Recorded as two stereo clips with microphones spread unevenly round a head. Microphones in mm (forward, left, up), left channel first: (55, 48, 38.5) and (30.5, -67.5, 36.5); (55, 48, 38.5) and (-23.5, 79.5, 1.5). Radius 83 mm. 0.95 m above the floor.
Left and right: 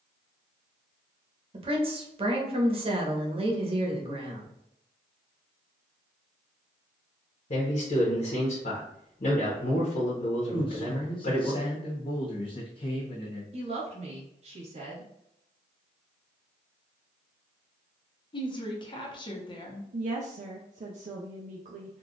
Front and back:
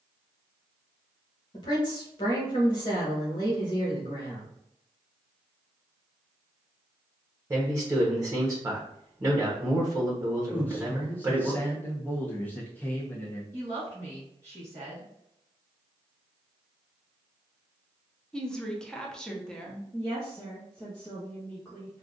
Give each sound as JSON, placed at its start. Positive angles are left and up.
{"t": 1.5, "sound": "a woman speaking", "azimuth_deg": -80, "distance_m": 1.1}
{"t": 7.5, "sound": "a man speaking", "azimuth_deg": 105, "distance_m": 1.0}
{"t": 10.5, "sound": "a man speaking", "azimuth_deg": 70, "distance_m": 0.9}
{"t": 13.5, "sound": "a woman speaking", "azimuth_deg": -140, "distance_m": 1.3}
{"t": 18.3, "sound": "a woman speaking", "azimuth_deg": 90, "distance_m": 0.9}
{"t": 19.9, "sound": "a woman speaking", "azimuth_deg": -110, "distance_m": 0.5}